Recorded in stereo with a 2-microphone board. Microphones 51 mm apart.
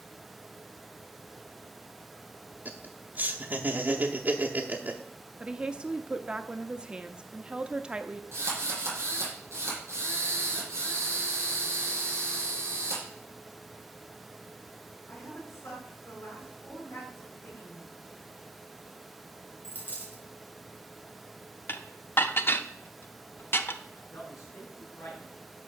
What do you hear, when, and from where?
2.6 s laughter: 35° right (ahead or behind), 0.8 m
5.4 s a woman speaking: 20° right (ahead or behind), 0.7 m
8.3 s a drill: 60° right (ahead or behind), 5.5 m
15.1 s a woman speaking: 75° left (ahead or behind), 5.5 m
19.6 s a dropped coin: 40° left (ahead or behind), 4.5 m
21.7 s dishes clattering: 45° left (ahead or behind), 0.6 m
24.0 s a man speaking: 80° left, 5 m